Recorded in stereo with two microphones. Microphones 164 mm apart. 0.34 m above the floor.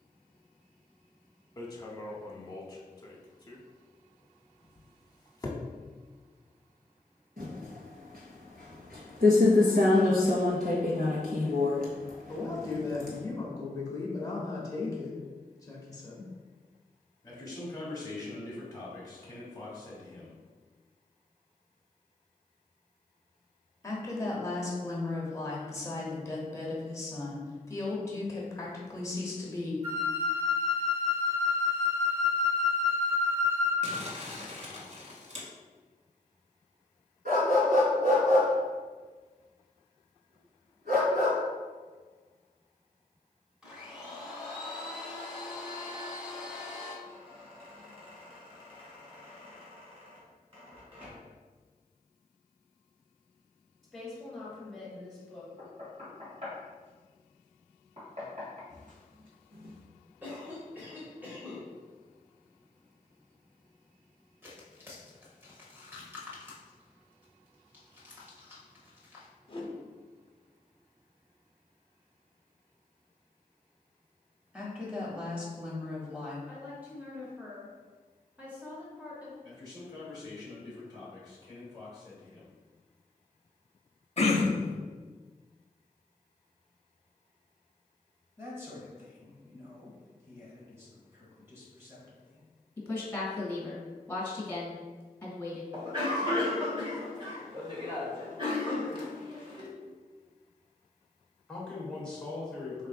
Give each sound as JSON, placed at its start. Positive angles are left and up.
{"t": 1.6, "sound": "hammering", "side_deg": 25, "distance_m": 0.6}
{"t": 7.4, "sound": "typing on a keyboard", "side_deg": -85, "distance_m": 1.1}
{"t": 12.3, "sound": "a man speaking", "side_deg": 20, "distance_m": 0.9}
{"t": 17.2, "sound": "a man speaking", "side_deg": 20, "distance_m": 1.1}
{"t": 23.8, "sound": "a woman speaking", "side_deg": 20, "distance_m": 0.9}
{"t": 29.8, "sound": "a flute", "side_deg": -55, "distance_m": 1.7}
{"t": 33.8, "sound": "crumpling", "side_deg": -50, "distance_m": 1.0}
{"t": 37.2, "sound": "a dog barking", "side_deg": -70, "distance_m": 1.6}
{"t": 43.6, "sound": "a blender", "side_deg": -5, "distance_m": 1.1}
{"t": 47.0, "sound": "a squeak", "side_deg": -40, "distance_m": 1.7}
{"t": 53.8, "sound": "a woman speaking", "side_deg": 0, "distance_m": 2.0}
{"t": 55.6, "sound": "knocking", "side_deg": -45, "distance_m": 1.4}
{"t": 58.7, "sound": "footsteps", "side_deg": -50, "distance_m": 1.0}
{"t": 60.2, "sound": "a cough", "side_deg": -10, "distance_m": 1.0}
{"t": 64.4, "sound": "tearing paper", "side_deg": -15, "distance_m": 1.0}
{"t": 69.5, "sound": "a whoosh", "side_deg": 35, "distance_m": 0.6}
{"t": 74.5, "sound": "a woman speaking", "side_deg": -5, "distance_m": 1.2}
{"t": 76.5, "sound": "a woman speaking", "side_deg": -10, "distance_m": 0.9}
{"t": 79.4, "sound": "a man speaking", "side_deg": -30, "distance_m": 1.8}
{"t": 84.2, "sound": "throat clearing", "side_deg": 45, "distance_m": 0.5}
{"t": 88.4, "sound": "a man speaking", "side_deg": -15, "distance_m": 1.4}
{"t": 92.8, "sound": "a woman speaking", "side_deg": 10, "distance_m": 1.2}
{"t": 95.7, "sound": "a cough", "side_deg": -30, "distance_m": 1.0}
{"t": 101.5, "sound": "a man speaking", "side_deg": 5, "distance_m": 0.9}